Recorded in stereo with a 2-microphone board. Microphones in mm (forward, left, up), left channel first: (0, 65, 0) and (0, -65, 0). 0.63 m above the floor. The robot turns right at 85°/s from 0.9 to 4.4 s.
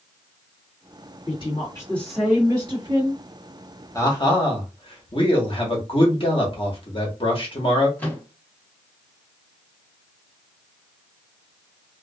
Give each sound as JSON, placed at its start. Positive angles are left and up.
{"t": 1.3, "sound": "a woman speaking", "azimuth_deg": 105, "distance_m": 1.7}
{"t": 4.0, "sound": "a man speaking", "azimuth_deg": 30, "distance_m": 1.0}
{"t": 8.0, "sound": "a microwave", "side_deg": 15, "distance_m": 1.0}